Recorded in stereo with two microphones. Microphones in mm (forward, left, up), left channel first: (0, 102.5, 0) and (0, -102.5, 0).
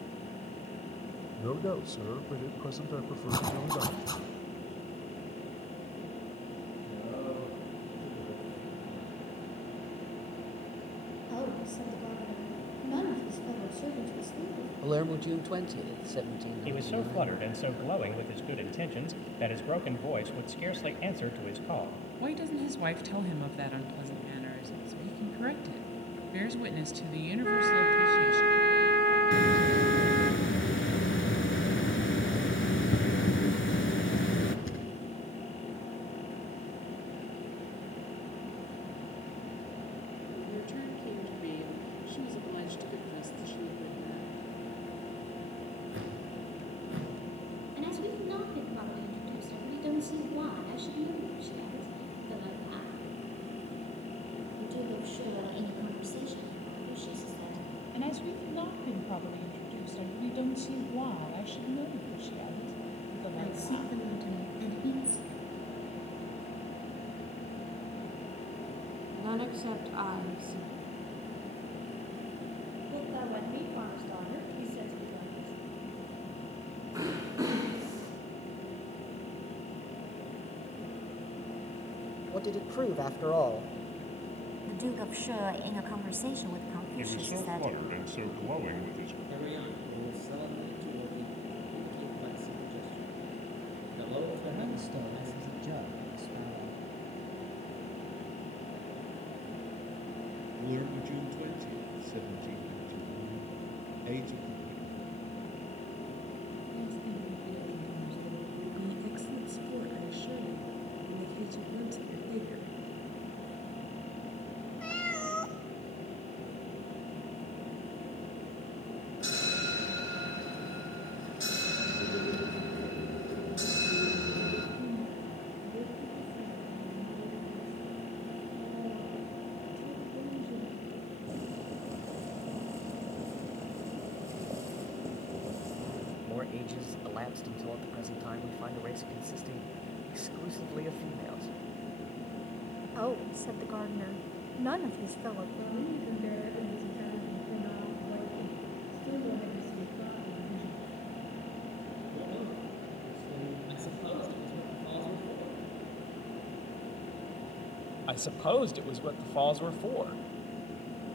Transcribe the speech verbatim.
No doubt, sir, but at present I prefer to go without. However, said the governor, none of his fellow servants was there. Palermo, June twentieth, seventeen ninety-nine. He was so fluttered and so glowing with his good intentions that his broken voice would scarcely answer to his call. Why doesn't his wife tell him of that unpleasant mannerism so he can correct it? Bears witness to the universal appreciation. When her turn came to bathe, she was obliged to confess that she had been mad. And as we have not been properly introduced, I really don't see why I should know you, she added, though I have. You do look sure about any conversation, she said. And as we have not been properly introduced, I really don't see why I should know you, she added, though I see the mountain and eat. None except I, sir. Wilt thou wed me, farmer's daughter? He said to the brothers. What did it prove, after all? The Duke of Shur in a conversation with Confucius said... He was so fluttered and so glowing with his... Carry on. We will celebrate to what we keep my suggestion. The low of the headstone as his judge. Palermo, June twentieth, seventeen ninety-nine. Age of the Queen. Yes, thank you for your information. An excellent sport, I assure you, in the case of glimpse of your figure. Ages elapsed until at the present time we find a race consisting exclusively of females. Oh, said the gardener, none of his fellow men. I supposed it was what the falls were for.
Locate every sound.
1.4 s a man speaking: 20° left (ahead or behind), 1.0 m
3.3 s a zipper: 20° left (ahead or behind), 3.5 m
6.8 s a man speaking: 35° left (ahead or behind), 5.5 m
11.3 s a woman speaking: 20° left (ahead or behind), 7.5 m
14.8 s a man speaking: 20° right (ahead or behind), 0.9 m
16.6 s a man speaking: 35° left (ahead or behind), 1.6 m
22.2 s a woman speaking: 55° right (ahead or behind), 1.6 m
27.4 s a trumpet: 55° right (ahead or behind), 1.1 m
29.3 s a hiss: 75° left (ahead or behind), 4 m
34.6 s a thud: 85° left, 3.5 m
40.4 s a woman speaking: 40° left (ahead or behind), 4 m
45.9 s a whoosh: 80° right, 5 m
47.8 s a woman speaking: 60° right (ahead or behind), 7.5 m
54.6 s a woman speaking: 85° right, 9 m
57.9 s a woman speaking: 30° left (ahead or behind), 1.7 m
63.4 s a woman speaking: 55° left (ahead or behind), 5 m
65.0 s a bird: 40° right (ahead or behind), 3 m
69.2 s a woman speaking: 25° right (ahead or behind), 3 m
72.9 s a woman speaking: 45° right (ahead or behind), 7.5 m
76.9 s throat clearing: 15° right (ahead or behind), 6.5 m
82.3 s a man speaking: 20° left (ahead or behind), 1.1 m
84.7 s a woman speaking: 10° right (ahead or behind), 2.5 m
87.0 s a man speaking: 40° right (ahead or behind), 2.5 m
89.3 s a man speaking: 80° right, 7.5 m
94.5 s a man speaking: 50° right (ahead or behind), 1.6 m
100.6 s a man speaking: 40° right (ahead or behind), 4 m
106.7 s a woman speaking: 60° left (ahead or behind), 7.5 m
108.5 s a woman speaking: 65° right (ahead or behind), 4 m
114.8 s a cat meowing: 5° left (ahead or behind), 2.5 m
119.2 s a bell: 80° left, 9 m
124.8 s a woman speaking: 50° right (ahead or behind), 8 m
131.3 s boiling: 15° right (ahead or behind), 6 m
136.2 s a man speaking: 5° right (ahead or behind), 1.2 m
142.9 s a woman speaking: 10° right (ahead or behind), 0.9 m
145.6 s a woman speaking: 75° left (ahead or behind), 5 m
152.1 s a man speaking: 65° right (ahead or behind), 7 m
153.7 s a man speaking: 85° left, 6.5 m
158.1 s a man speaking: 25° left (ahead or behind), 1.1 m